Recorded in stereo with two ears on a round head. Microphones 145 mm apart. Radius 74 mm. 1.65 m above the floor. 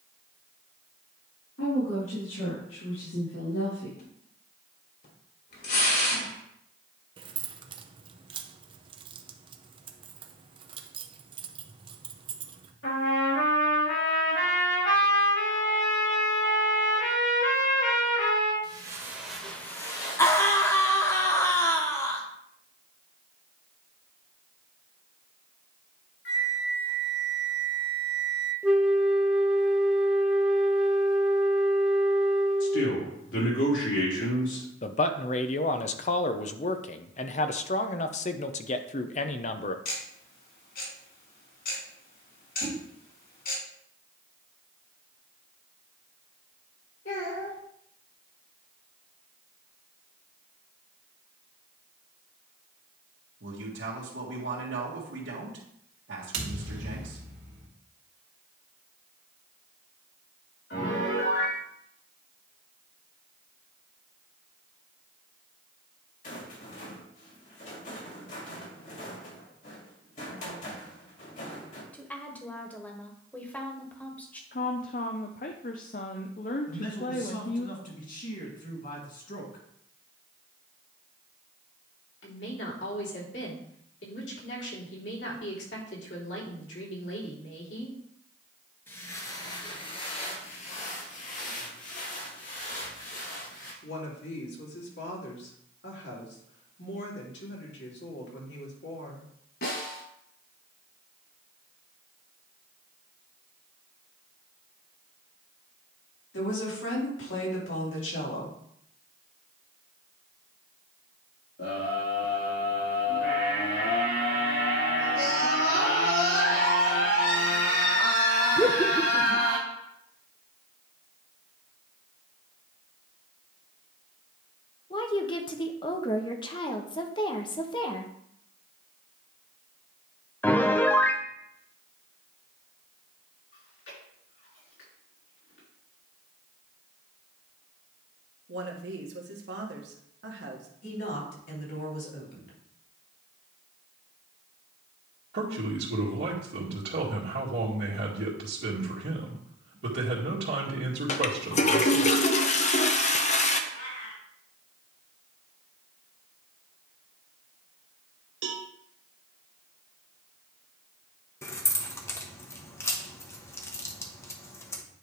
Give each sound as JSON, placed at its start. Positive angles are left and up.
{"t": 1.6, "sound": "a woman speaking", "side_deg": 80, "distance_m": 4.0}
{"t": 4.0, "sound": "a splash", "side_deg": 60, "distance_m": 2.5}
{"t": 7.2, "sound": "keys jangling", "side_deg": -30, "distance_m": 0.6}
{"t": 12.8, "sound": "a trumpet", "side_deg": 85, "distance_m": 2.5}
{"t": 18.6, "sound": "footsteps", "side_deg": -30, "distance_m": 2.0}
{"t": 20.2, "sound": "a scream", "side_deg": 15, "distance_m": 1.2}
{"t": 26.2, "sound": "a flute", "side_deg": 70, "distance_m": 2.5}
{"t": 28.6, "sound": "a flute", "side_deg": -5, "distance_m": 0.6}
{"t": 32.6, "sound": "a man speaking", "side_deg": 85, "distance_m": 4.0}
{"t": 34.8, "sound": "a man speaking", "side_deg": 45, "distance_m": 0.6}
{"t": 39.9, "sound": "ticking", "side_deg": 65, "distance_m": 3.0}
{"t": 42.6, "sound": "a whoosh", "side_deg": 70, "distance_m": 4.0}
{"t": 47.0, "sound": "a child speaking", "side_deg": 70, "distance_m": 3.5}
{"t": 53.4, "sound": "a man speaking", "side_deg": -80, "distance_m": 1.9}
{"t": 56.3, "sound": "a thud", "side_deg": -55, "distance_m": 2.0}
{"t": 60.7, "sound": "a piano", "side_deg": 85, "distance_m": 3.5}
{"t": 66.2, "sound": "a rattle", "side_deg": 50, "distance_m": 2.0}
{"t": 71.9, "sound": "a woman speaking", "side_deg": 10, "distance_m": 1.4}
{"t": 74.5, "sound": "a woman speaking", "side_deg": 50, "distance_m": 0.6}
{"t": 76.7, "sound": "a man speaking", "side_deg": 60, "distance_m": 2.5}
{"t": 82.2, "sound": "a woman speaking", "side_deg": 75, "distance_m": 3.5}
{"t": 88.9, "sound": "footsteps", "side_deg": 15, "distance_m": 1.7}
{"t": 93.8, "sound": "a woman speaking", "side_deg": 80, "distance_m": 3.0}
{"t": 99.6, "sound": "a snare drum", "side_deg": 65, "distance_m": 5.0}
{"t": 106.3, "sound": "a woman speaking", "side_deg": 75, "distance_m": 3.0}
{"t": 111.6, "sound": "a scream", "side_deg": 85, "distance_m": 3.5}
{"t": 118.6, "sound": "laughter", "side_deg": 5, "distance_m": 0.8}
{"t": 124.9, "sound": "a woman speaking", "side_deg": 25, "distance_m": 0.9}
{"t": 130.4, "sound": "a piano", "side_deg": 10, "distance_m": 0.6}
{"t": 133.5, "sound": "chewing", "side_deg": 85, "distance_m": 3.5}
{"t": 138.5, "sound": "a woman speaking", "side_deg": -70, "distance_m": 1.6}
{"t": 140.8, "sound": "a woman speaking", "side_deg": 65, "distance_m": 3.5}
{"t": 145.3, "sound": "a man speaking", "side_deg": -70, "distance_m": 2.0}
{"t": 151.1, "sound": "a toilet flushing", "side_deg": 45, "distance_m": 0.7}
{"t": 153.7, "sound": "a cat meowing", "side_deg": 80, "distance_m": 5.0}
{"t": 158.4, "sound": "a cowbell", "side_deg": -80, "distance_m": 1.1}
{"t": 161.4, "sound": "keys jangling", "side_deg": 15, "distance_m": 0.9}